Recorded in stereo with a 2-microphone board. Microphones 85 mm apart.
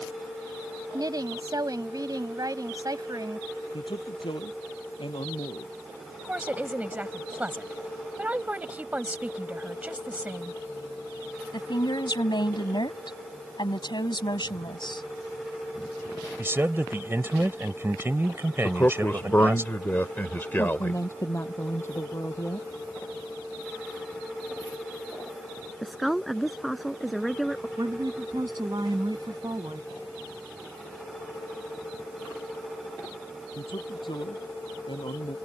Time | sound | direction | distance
0.9 | a woman speaking | 50° right (ahead or behind) | ?
3.7 | a man speaking | 70° left (ahead or behind) | ?
6.2 | a woman speaking | 15° right (ahead or behind) | ?
11.5 | a woman speaking | 60° left (ahead or behind) | ?
16.4 | a man speaking | 25° right (ahead or behind) | ?
18.6 | a man speaking | 20° left (ahead or behind) | ?
20.6 | a woman speaking | 30° left (ahead or behind) | ?
25.8 | a woman speaking | centre (ahead or behind) | ?
27.8 | a woman speaking | 55° right (ahead or behind) | ?
33.5 | a man speaking | 65° left (ahead or behind) | ?